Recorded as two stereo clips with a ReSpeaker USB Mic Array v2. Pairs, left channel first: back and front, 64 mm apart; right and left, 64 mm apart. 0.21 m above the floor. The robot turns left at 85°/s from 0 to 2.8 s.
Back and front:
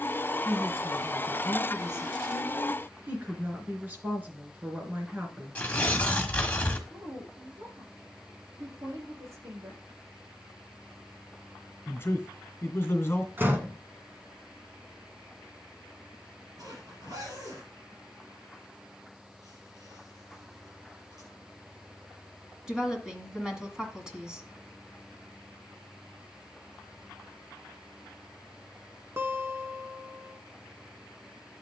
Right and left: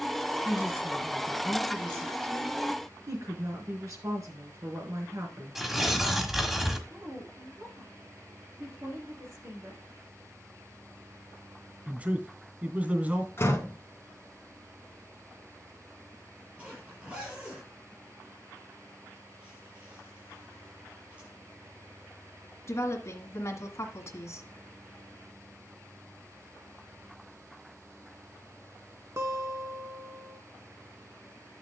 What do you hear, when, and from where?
0.5 s a woman speaking: 100° right, 3.5 m; by 5.6 s 60° left, 3.5 m
5.5 s tearing paper: 165° left, 1.4 m
6.9 s a woman speaking: 40° left, 5.5 m
11.9 s a man speaking: 150° left, 2 m
13.4 s a door slam: 50° right, 1.8 m
16.6 s a zipper: 20° left, 5 m
22.7 s a woman speaking: 75° right, 1.7 m
29.2 s a guitar: 50° left, 1.0 m